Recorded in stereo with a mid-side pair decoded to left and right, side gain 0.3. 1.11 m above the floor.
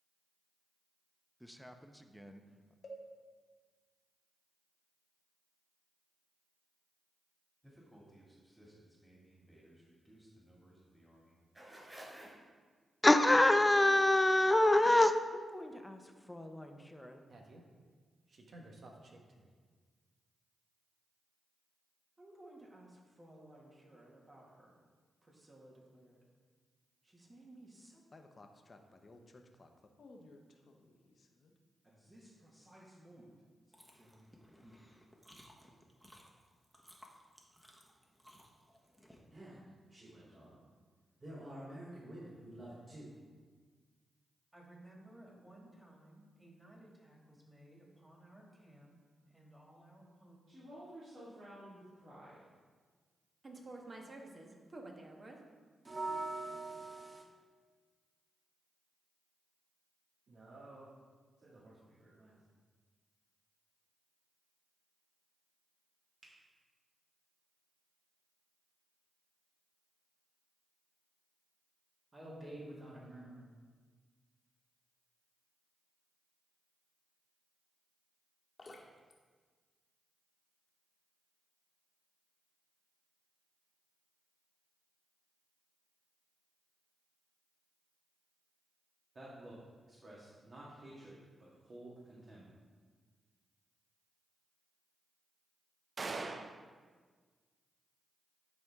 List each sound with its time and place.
1.4 s a man speaking: 5° left, 0.8 m
2.8 s a cowbell: 60° left, 1.3 m
7.6 s a man speaking: 5° right, 2.5 m
11.6 s a zipper: 20° right, 3.5 m
13.0 s a scream: 25° left, 0.5 m
15.3 s a woman speaking: 15° left, 0.9 m
17.3 s a man speaking: 60° right, 1.4 m
22.2 s a woman speaking: 35° right, 1.9 m
28.1 s a man speaking: 45° left, 0.9 m
30.0 s a woman speaking: 65° left, 1.0 m
31.8 s a man speaking: 25° right, 1.6 m
33.7 s chewing: straight ahead, 1.3 m
39.3 s a man speaking: 30° right, 3.5 m
44.5 s a woman speaking: 5° right, 2.5 m
50.5 s a woman speaking: 50° right, 2 m
53.4 s a woman speaking: 35° right, 1.5 m
55.9 s a bell: 30° right, 1.1 m
60.3 s a man speaking: 60° right, 2.5 m
66.2 s a finger snap: 50° right, 2.5 m
72.1 s a man speaking: 35° right, 2.5 m
78.6 s dripping: 45° left, 1.3 m
89.2 s a man speaking: 40° right, 1.8 m
96.0 s a gunshot: 45° right, 0.7 m